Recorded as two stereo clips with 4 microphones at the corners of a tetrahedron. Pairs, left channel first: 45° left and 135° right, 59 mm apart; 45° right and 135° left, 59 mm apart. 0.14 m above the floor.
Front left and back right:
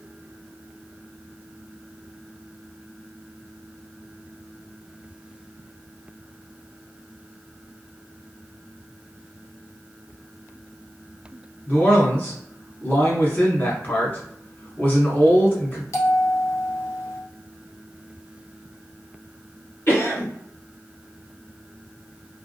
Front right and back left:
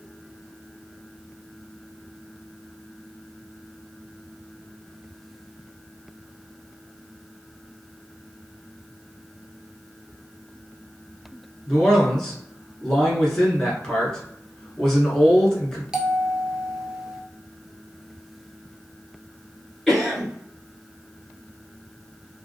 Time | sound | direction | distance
11.7 | a man speaking | 25° left | 1.2 m
15.9 | a bell | 60° left | 0.8 m
19.9 | a cough | 40° left | 1.5 m